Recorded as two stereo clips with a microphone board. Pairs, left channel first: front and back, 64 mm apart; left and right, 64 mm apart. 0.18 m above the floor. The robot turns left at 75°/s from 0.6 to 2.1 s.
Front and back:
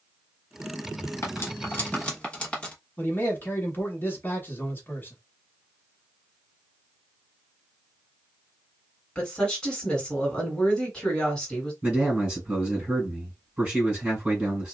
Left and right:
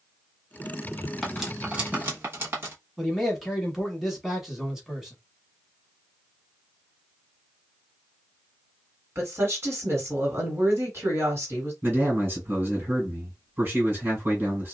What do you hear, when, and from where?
1.2 s cutlery clinking: 5° left, 1.0 m; by 2.8 s 60° right, 1.0 m
3.0 s a man speaking: 5° right, 1.2 m
9.2 s a woman speaking: 70° right, 1.9 m
11.8 s a man speaking: 120° right, 1.9 m